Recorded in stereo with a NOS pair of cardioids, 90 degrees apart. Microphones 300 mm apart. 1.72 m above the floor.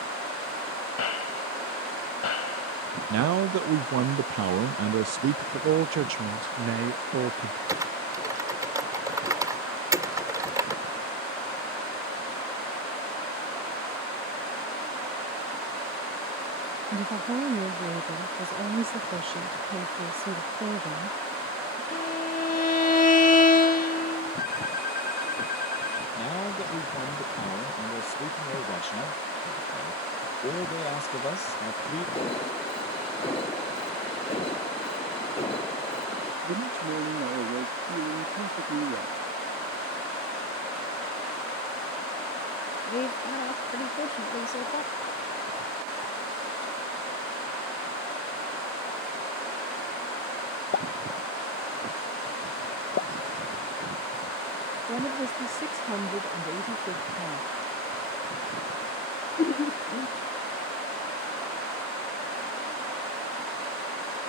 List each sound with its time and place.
1.0 s a gunshot: 55° left
3.1 s a man speaking: 60° right
5.5 s a man speaking: 45° right
7.7 s typing on a keyboard: 10° right
16.9 s a woman speaking: 20° right
21.9 s a violin: 25° left
24.4 s a phone ringing: 30° left
26.2 s a man speaking: 20° left
32.1 s an alarm: 20° left
36.4 s a man speaking: 50° right
42.9 s a woman speaking: 30° left
50.7 s a pop: 55° left
54.9 s a woman speaking: 10° right
59.4 s laughter: 30° left